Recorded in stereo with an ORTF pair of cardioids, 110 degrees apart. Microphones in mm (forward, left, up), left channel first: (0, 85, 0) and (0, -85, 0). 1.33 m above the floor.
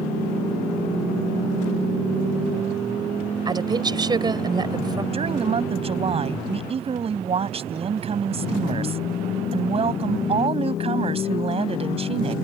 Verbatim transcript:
Add a pinch of sugar and let them fry. During the month of July, we eagerly watched the incoming steamers and welcome all newcomers who landed in Chinook.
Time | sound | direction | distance
3.5 | a woman speaking | 25° right | ?
5.1 | a woman speaking | 35° right | ?